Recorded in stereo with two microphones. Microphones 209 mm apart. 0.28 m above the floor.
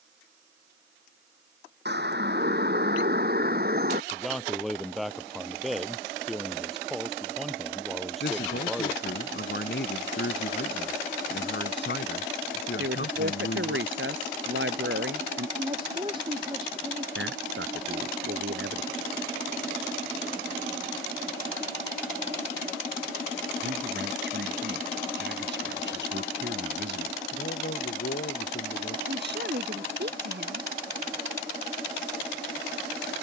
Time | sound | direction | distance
1.9 | a siren | 55° right (ahead or behind) | ?
4.1 | a man speaking | centre (ahead or behind) | ?
8.2 | a man speaking | 60° left (ahead or behind) | ?
12.8 | a woman speaking | 70° right (ahead or behind) | ?
15.6 | a woman speaking | 20° right (ahead or behind) | ?
17.1 | a man speaking | 70° right (ahead or behind) | ?
23.6 | a man speaking | 55° right (ahead or behind) | ?
27.3 | a man speaking | 55° left (ahead or behind) | ?
29.1 | a woman speaking | 55° right (ahead or behind) | ?